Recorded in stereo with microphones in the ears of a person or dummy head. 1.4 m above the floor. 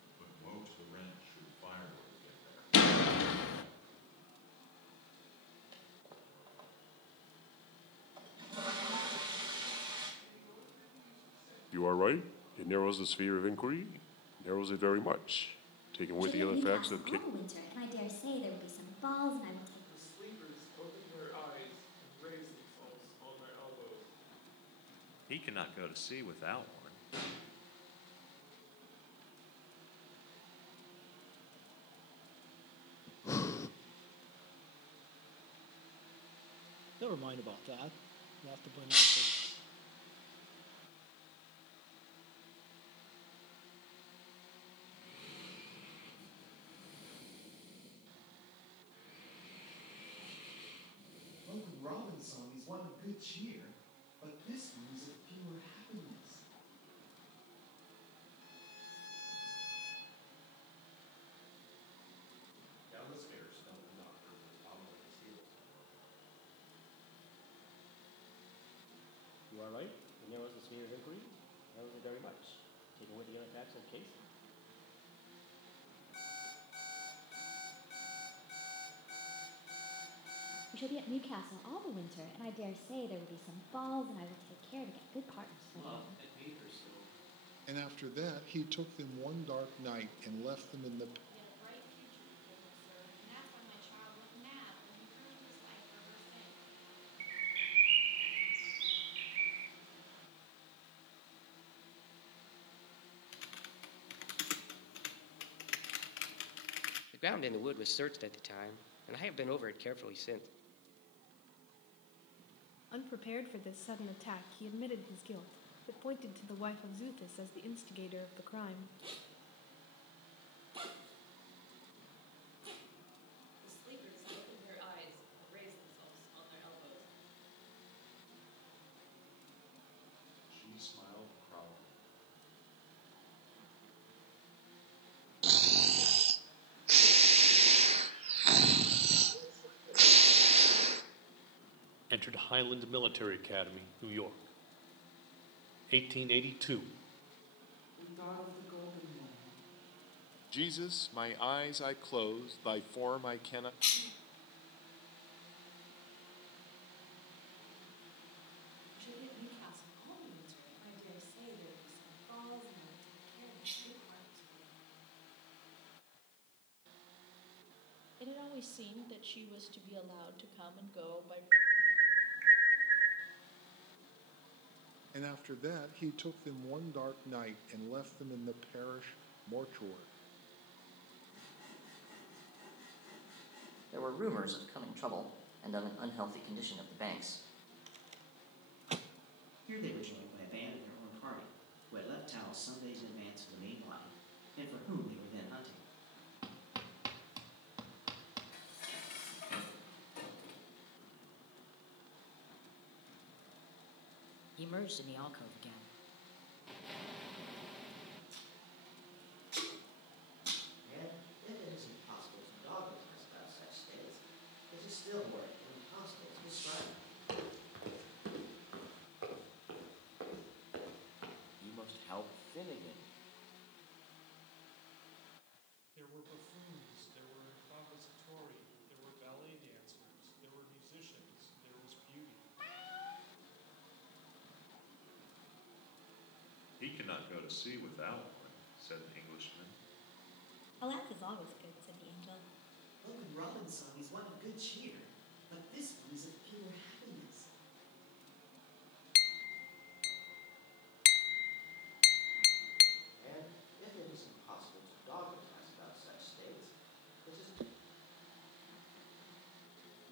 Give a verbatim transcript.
put most of the wrench through the firewall to get there. You are right. It narrows the sphere of inquiry, narrows it very much. Taken with the other facts that kick. Winter, and I dare say there will be some balls, and I will take the sleepers, open their eyes, and raise themselves on their elbows. He cannot go to sea without one. Never mind about that. You have to bring out Robin's song is one of good cheer, but this one is of pure happiness. Down the stairs fell the doctor with his bottom of his heels. You are right. It narrows the sphere of inquiry, narrows it very much. Taken with the other facts of the case. We shall be at Newcastle all the winter, and I dare say there will be some balls, and I will take care to get good partners for well, them. At Bakersfield. And after that, he took them one dark night and left them in the... He had a bright future before him, sir, and that's when my child went mad when he heard his life for her sake. The ground in the wood was searched at the time, and I have been over it carefully since. Unprepared for this sudden attack, he admitted his guilt, but pointed to the wife of Xuthus as the instigator of the crime. The sleepers opened their eyes and raised themselves on their elbows. She smiled proudly. Entered Highland Military Academy, New York. eighteen eighty-two. The God of the golden one. Jesus, my eyes I close, thy form I cannot... It had always seemed that she was to be allowed to come and go by... And after that, he took them one dark night and left them in the parish mortuary. There were rumors of coming trouble and of an unhealthy condition of the banks. Here they were joined by a band in their own party, who had left Taos some days in advance of the main line, and for whom they were then hunting. He emerged in the alcove again. And if it is impossible to dogmatize about such states, it is still more impossible to describe. You must help Finnegan. There were buffoons, there were improvisatori, there were ballet dancers, there were musicians, there was beauty. He cannot go to sea without one, said the Englishman. A laugh is always good, said the angel. Logan Robin's song is one of good cheer, but this one is of pure happiness. And if it is impossible to dogmatize about such states, it is...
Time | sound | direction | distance
0.2 | a man speaking | 50° left (ahead or behind) | 5 m
2.7 | a door slam | 70° left (ahead or behind) | 1.6 m
5.7 | a toilet flushing | 25° right (ahead or behind) | 2.0 m
10.2 | a woman speaking | 25° left (ahead or behind) | 7.5 m
11.7 | a man speaking | 30° left (ahead or behind) | 0.5 m
16.2 | a woman speaking | 60° left (ahead or behind) | 2.5 m
19.9 | a woman speaking | 15° left (ahead or behind) | 4.5 m
25.3 | a man speaking | 50° left (ahead or behind) | 0.8 m
27.1 | a gunshot | 20° left (ahead or behind) | 7 m
33.1 | breathing | 15° left (ahead or behind) | 0.5 m
37.0 | a man speaking | 35° right (ahead or behind) | 0.7 m
38.9 | breaking glass | 5° right (ahead or behind) | 3 m
44.9 | breathing | 40° left (ahead or behind) | 8 m
51.5 | a man speaking | 20° right (ahead or behind) | 6 m
58.4 | a violin | 75° left (ahead or behind) | 2.5 m
62.9 | a man speaking | 15° right (ahead or behind) | 7.5 m
69.5 | a man speaking | 20° left (ahead or behind) | 1.1 m
76.1 | an alarm clock | 30° left (ahead or behind) | 8.5 m
80.7 | a woman speaking | centre (ahead or behind) | 1.2 m
85.7 | a man speaking | centre (ahead or behind) | 9 m
87.7 | a man speaking | 40° right (ahead or behind) | 0.9 m
91.3 | a woman speaking | 35° right (ahead or behind) | 3.5 m
97.2 | a bird | 75° right (ahead or behind) | 0.8 m
103.3 | typing on a keyboard | 60° left (ahead or behind) | 0.8 m
107.1 | a man speaking | 55° left (ahead or behind) | 0.6 m
112.9 | a woman speaking | 35° left (ahead or behind) | 0.7 m
119.0 | a zipper | 25° right (ahead or behind) | 1.8 m
123.6 | a woman speaking | 70° right (ahead or behind) | 4.5 m
130.5 | a man speaking | 20° left (ahead or behind) | 3 m
135.4 | snoring | 35° right (ahead or behind) | 0.5 m
142.1 | a man speaking | 15° right (ahead or behind) | 0.9 m
148.0 | a woman speaking | 55° left (ahead or behind) | 3 m
150.5 | a man speaking | 30° left (ahead or behind) | 0.6 m
153.8 | a cough | 75° left (ahead or behind) | 2 m
159.0 | a woman speaking | 80° right | 4 m
163.6 | a cough | 35° right (ahead or behind) | 4 m
168.2 | a woman speaking | 25° right (ahead or behind) | 1.9 m
171.5 | an alarm | 75° right (ahead or behind) | 3 m
175.1 | a man speaking | 40° right (ahead or behind) | 0.7 m
181.3 | sawing | 15° right (ahead or behind) | 10 m
183.9 | a man speaking | 15° right (ahead or behind) | 1.8 m
187.9 | a rattle | 35° right (ahead or behind) | 0.7 m
189.7 | a man speaking | 90° right | 2.5 m
196.4 | hammering | 20° right (ahead or behind) | 1.6 m
198.5 | dishes clattering | 45° left (ahead or behind) | 1.9 m
204.6 | a man speaking | 85° left | 1.2 m
206.7 | an explosion | centre (ahead or behind) | 1.3 m
208.3 | tape being pulled | 50° right (ahead or behind) | 2.5 m
210.8 | a man speaking | 50° right (ahead or behind) | 5 m
216.4 | footsteps | 35° right (ahead or behind) | 4.5 m
221.6 | a man speaking | 10° left (ahead or behind) | 2 m
225.9 | a man speaking | 40° right (ahead or behind) | 4.5 m
232.6 | a cat meowing | 30° left (ahead or behind) | 2 m
236.8 | a man speaking | 50° left (ahead or behind) | 2 m
240.8 | a woman speaking | 35° left (ahead or behind) | 1.6 m
243.0 | a man speaking | 65° right (ahead or behind) | 4.5 m
249.2 | a clink | 55° left (ahead or behind) | 0.5 m
253.2 | a man speaking | 15° left (ahead or behind) | 5.5 m
257.6 | knocking | 60° right (ahead or behind) | 0.7 m